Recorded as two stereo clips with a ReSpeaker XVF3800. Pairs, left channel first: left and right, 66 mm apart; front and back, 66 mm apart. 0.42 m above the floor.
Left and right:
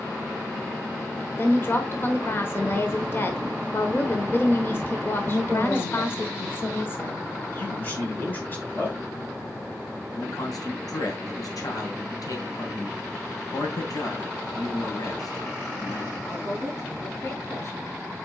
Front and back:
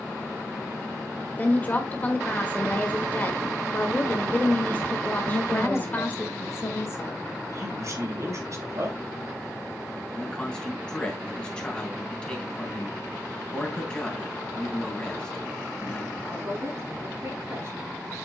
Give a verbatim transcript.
Then he dropped upon the grass and lay as if dead, while Reuben, bidding Eunice keep watch, ran as fast as he could, saying, "You see the interest, what? And the constant dread that his child would take from him, or could die, leaving no rest. I'll go with you with great pleasure."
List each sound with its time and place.
1.4 s a woman speaking: 55° left, 1.2 m
5.3 s a woman speaking: 40° left, 1.8 m
7.5 s a man speaking: 150° left, 3.5 m
10.1 s a man speaking: 75° left, 3 m
16.2 s a woman speaking: 140° left, 4.5 m